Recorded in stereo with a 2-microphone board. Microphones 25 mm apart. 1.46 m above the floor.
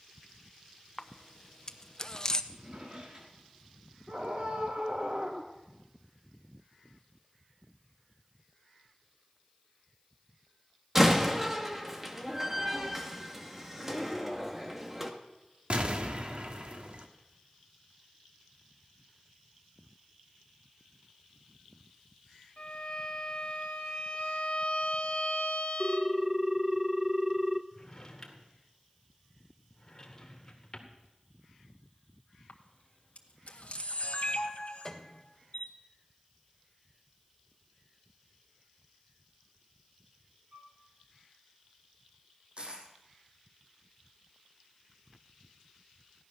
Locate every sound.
1.0 s a camera shutter: 35° left (ahead or behind), 0.8 m
2.5 s a drawer: 55° right (ahead or behind), 8.5 m
4.1 s a scream: 40° right (ahead or behind), 3 m
10.9 s a door slam: 20° right (ahead or behind), 1.5 m
15.7 s an explosion: 45° right (ahead or behind), 1.4 m
22.6 s a violin: 55° left (ahead or behind), 1.6 m
25.8 s a ringtone: centre (ahead or behind), 0.5 m
27.7 s a drawer: 20° left (ahead or behind), 2 m
32.5 s a camera shutter: 60° left (ahead or behind), 1.7 m
34.9 s a piano: 10° left (ahead or behind), 1.3 m
40.5 s a flute: 60° right (ahead or behind), 2 m
42.6 s a dropped coin: 50° right (ahead or behind), 4 m